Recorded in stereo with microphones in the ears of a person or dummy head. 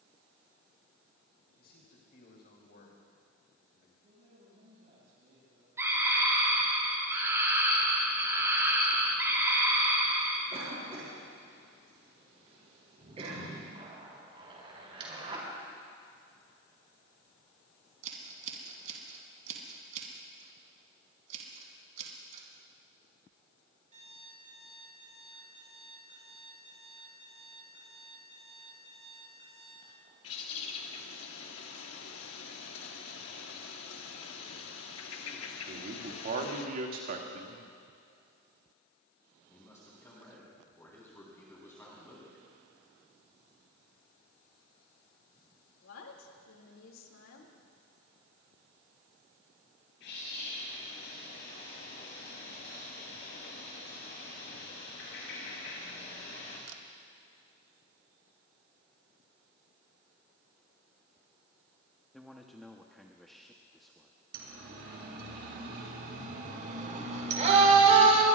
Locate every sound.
1.6 s a man speaking: 55° left (ahead or behind), 3 m
4.0 s a man speaking: 60° right (ahead or behind), 6.5 m
5.8 s a scream: 10° right (ahead or behind), 3 m
10.5 s a cough: 40° right (ahead or behind), 3.5 m
13.8 s a zipper: 35° right (ahead or behind), 5 m
18.0 s scissors: 45° right (ahead or behind), 2.5 m
23.9 s an alarm clock: 35° right (ahead or behind), 6 m
30.2 s a bird: 75° left (ahead or behind), 1.3 m
35.7 s a man speaking: 40° right (ahead or behind), 2.0 m
39.5 s a man speaking: 15° left (ahead or behind), 3.5 m
45.8 s a woman speaking: 85° left, 2 m
50.0 s a bird: 65° left (ahead or behind), 6.5 m
56.7 s a camera shutter: 70° right (ahead or behind), 0.9 m
62.1 s a man speaking: 5° left (ahead or behind), 0.8 m
64.3 s a siren: 60° right (ahead or behind), 3.5 m; by 68.2 s 35° right (ahead or behind), 2 m